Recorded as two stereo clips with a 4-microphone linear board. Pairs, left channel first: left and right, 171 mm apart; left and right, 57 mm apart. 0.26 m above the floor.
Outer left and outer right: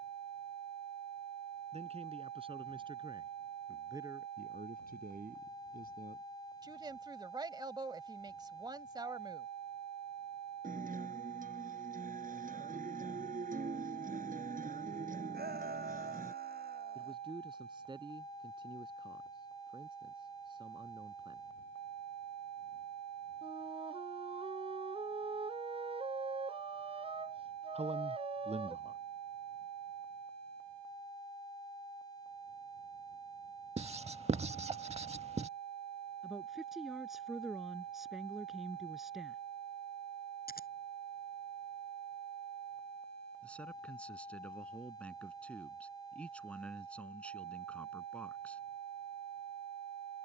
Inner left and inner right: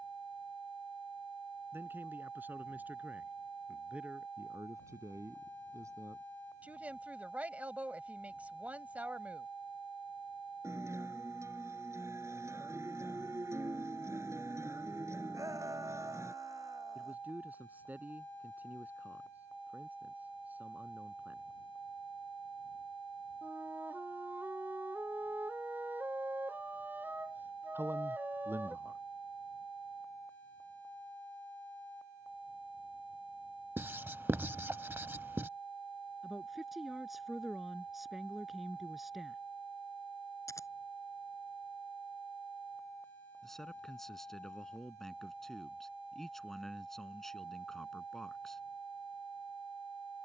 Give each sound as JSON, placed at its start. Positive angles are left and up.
{"t": 1.7, "sound": "a man speaking", "side_deg": -40}
{"t": 4.4, "sound": "a man speaking", "side_deg": -60}
{"t": 6.6, "sound": "a woman speaking", "side_deg": -25}
{"t": 10.6, "sound": "a guitar", "side_deg": -55}
{"t": 15.3, "sound": "a shout", "side_deg": -65}
{"t": 16.9, "sound": "a man speaking", "side_deg": -30}
{"t": 23.4, "sound": "a flute", "side_deg": -35}
{"t": 27.8, "sound": "a man speaking", "side_deg": -40}
{"t": 33.8, "sound": "writing", "side_deg": -40}
{"t": 36.2, "sound": "a woman speaking", "side_deg": 0}
{"t": 40.5, "sound": "scissors", "side_deg": 65}
{"t": 43.4, "sound": "a man speaking", "side_deg": 5}